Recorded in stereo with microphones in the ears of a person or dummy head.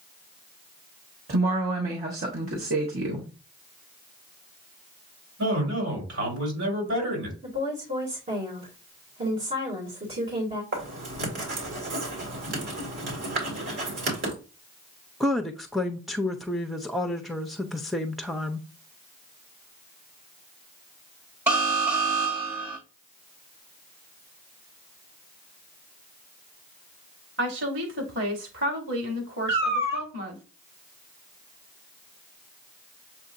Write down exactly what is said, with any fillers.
Tomorrow I may have something to say to you. Oh no, Tom was never better than it. The boy's voice failed, and in silence the two came back. Good, exclaimed two or three of his auditors at the same time. I shall leave the place probably in the course of the twelfth month.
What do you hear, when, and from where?
1.3 s a woman speaking: 40° right (ahead or behind), 1.2 m
5.4 s a man speaking: 70° right (ahead or behind), 4 m
7.4 s a woman speaking: 35° right (ahead or behind), 1.8 m
10.7 s writing: 60° right (ahead or behind), 2.5 m
15.2 s a woman speaking: centre (ahead or behind), 0.7 m
21.5 s an alarm: 10° right (ahead or behind), 1.3 m
27.4 s a woman speaking: 60° right (ahead or behind), 1.1 m
29.5 s a cat meowing: 35° right (ahead or behind), 2 m